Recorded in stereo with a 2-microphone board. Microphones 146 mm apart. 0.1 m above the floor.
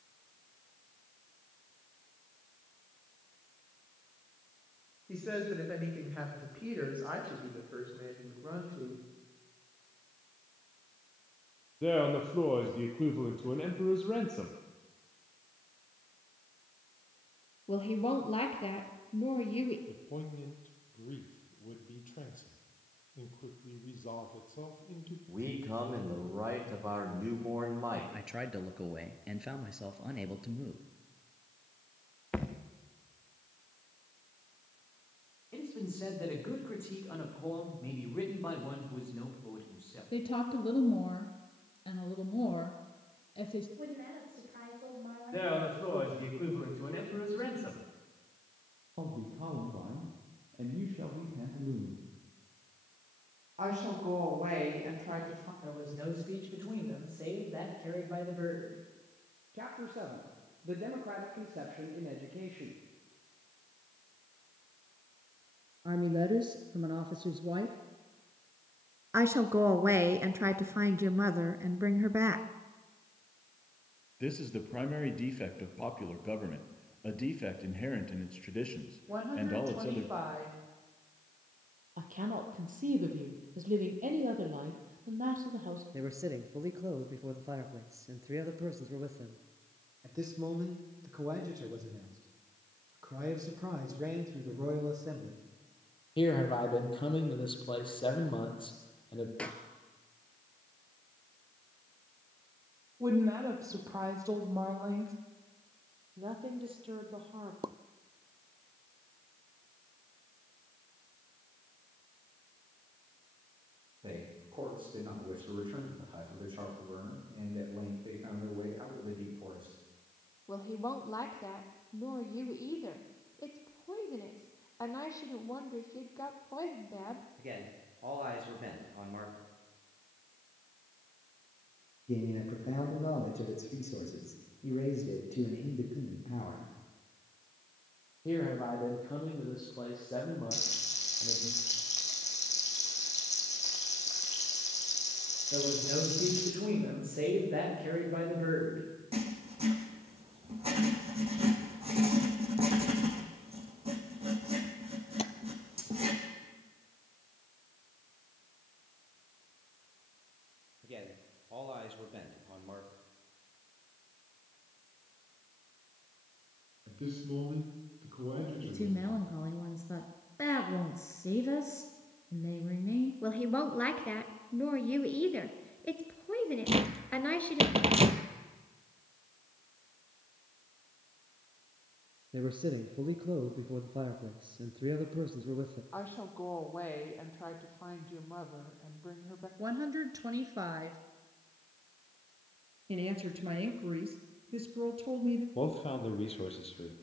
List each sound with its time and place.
5.1 s a woman speaking: 5° left (ahead or behind), 7 m; by 9.0 s 25° right (ahead or behind), 8 m
11.8 s a man speaking: 5° left (ahead or behind), 2 m
17.7 s a woman speaking: 40° left (ahead or behind), 2 m
19.9 s a man speaking: 65° left (ahead or behind), 3 m
25.3 s a man speaking: 20° right (ahead or behind), 4.5 m
28.1 s a man speaking: 5° right (ahead or behind), 1.6 m
32.3 s a thud: 5° left (ahead or behind), 1.7 m
35.5 s a man speaking: 15° left (ahead or behind), 6.5 m
40.1 s a woman speaking: 40° left (ahead or behind), 1.8 m
43.8 s a woman speaking: 75° right (ahead or behind), 7 m
45.3 s a man speaking: 25° left (ahead or behind), 9.5 m
49.0 s a man speaking: 55° right (ahead or behind), 3.5 m
53.6 s a woman speaking: 55° right (ahead or behind), 7 m
55.6 s a man speaking: 15° right (ahead or behind), 10 m
59.5 s a man speaking: 60° right (ahead or behind), 3.5 m
65.8 s a woman speaking: 35° right (ahead or behind), 1.2 m
69.1 s a woman speaking: 20° right (ahead or behind), 1.1 m
74.2 s a man speaking: 5° left (ahead or behind), 2 m
79.1 s a woman speaking: 20° right (ahead or behind), 5.5 m
82.0 s a woman speaking: 65° right (ahead or behind), 3 m
85.9 s a man speaking: 20° right (ahead or behind), 1.6 m
90.0 s a man speaking: 25° right (ahead or behind), 4.5 m
96.2 s a man speaking: 35° left (ahead or behind), 3.5 m
99.4 s a pop: 10° left (ahead or behind), 1.8 m
103.0 s a woman speaking: 25° right (ahead or behind), 3.5 m
106.2 s a woman speaking: 40° right (ahead or behind), 3 m
107.6 s a pop: 30° right (ahead or behind), 0.6 m
114.0 s a man speaking: 35° right (ahead or behind), 7.5 m
120.5 s a woman speaking: 20° left (ahead or behind), 3 m
127.4 s a man speaking: 70° right (ahead or behind), 6 m
132.1 s a man speaking: 50° left (ahead or behind), 6 m
138.2 s a man speaking: 25° left (ahead or behind), 3.5 m
140.5 s frying: 50° left (ahead or behind), 2.5 m
145.5 s a man speaking: 75° right (ahead or behind), 8.5 m
149.1 s writing: 45° right (ahead or behind), 3 m
155.2 s tapping: 45° left (ahead or behind), 0.8 m
160.8 s a man speaking: 40° right (ahead or behind), 3.5 m
166.9 s a man speaking: 45° right (ahead or behind), 10 m
168.6 s a woman speaking: 20° left (ahead or behind), 1.6 m
173.2 s a woman speaking: 10° left (ahead or behind), 1.8 m
176.7 s a cupboard door: 45° right (ahead or behind), 0.8 m
182.3 s a man speaking: 35° right (ahead or behind), 1.3 m
185.9 s a woman speaking: 10° left (ahead or behind), 3 m
189.6 s a woman speaking: 25° right (ahead or behind), 1.4 m
192.9 s a woman speaking: 40° right (ahead or behind), 1.8 m
195.6 s a man speaking: 45° left (ahead or behind), 3 m